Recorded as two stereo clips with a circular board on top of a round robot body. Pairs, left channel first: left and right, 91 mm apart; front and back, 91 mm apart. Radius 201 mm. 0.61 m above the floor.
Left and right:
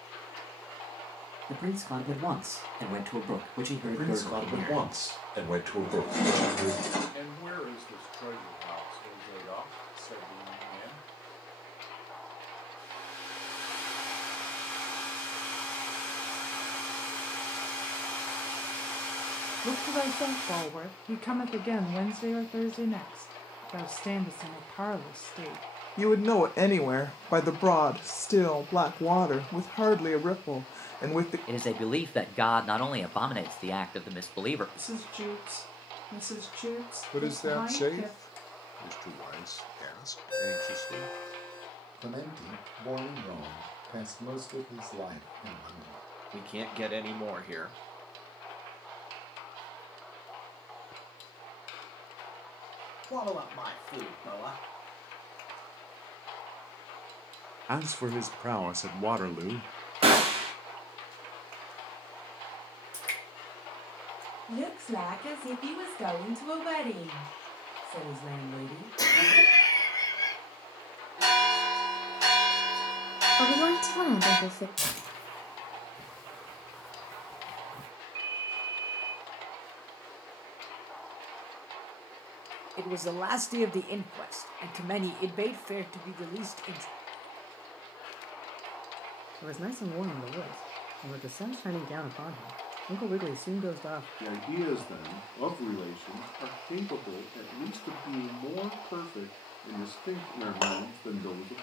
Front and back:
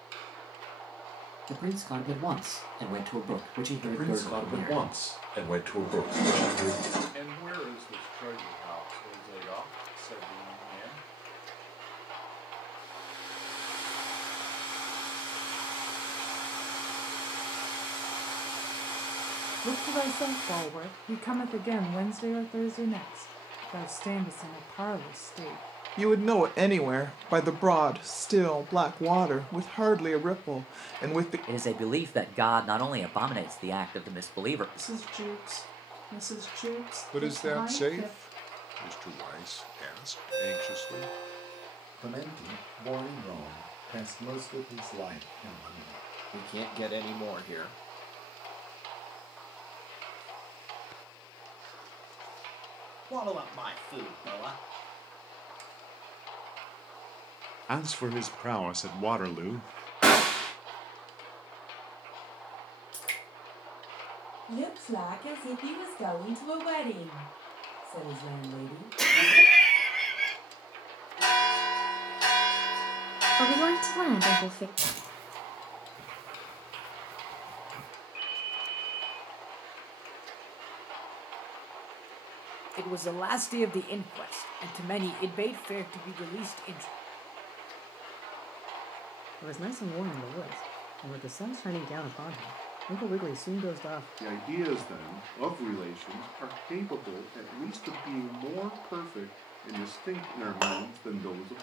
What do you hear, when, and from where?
1.5 s a man speaking: 145° right, 1.1 m
3.8 s a man speaking: 60° right, 1.5 m
5.8 s crushing: 35° left, 1.9 m
7.1 s a man speaking: 70° left, 1.6 m
12.8 s a hair dryer: 25° left, 2.5 m
19.6 s a woman speaking: 25° left, 0.6 m
26.0 s a woman speaking: 90° left, 0.5 m
31.5 s a man speaking: 155° left, 0.6 m
34.8 s a woman speaking: 145° right, 1.4 m
37.1 s a man speaking: 90° left, 0.6 m
40.3 s a ringtone: 25° left, 2.5 m
42.0 s a man speaking: 115° right, 1.3 m
46.3 s a man speaking: 15° right, 0.8 m
53.1 s a man speaking: 90° left, 1.2 m
57.7 s a man speaking: 75° right, 0.6 m
60.0 s a gunshot: 80° right, 0.8 m
62.9 s dripping: 25° left, 2.5 m
64.5 s a woman speaking: 5° left, 2.0 m
69.0 s laughter: 85° left, 0.8 m
71.2 s a bell: 35° right, 1.4 m
73.4 s a woman speaking: 75° left, 0.6 m
74.8 s tearing paper: 175° left, 0.6 m
78.2 s a ringtone: 95° right, 0.9 m
82.8 s a man speaking: 50° right, 0.7 m
89.4 s a man speaking: 40° right, 0.6 m
94.2 s a man speaking: 95° left, 1.1 m
100.6 s a clink: 105° left, 0.9 m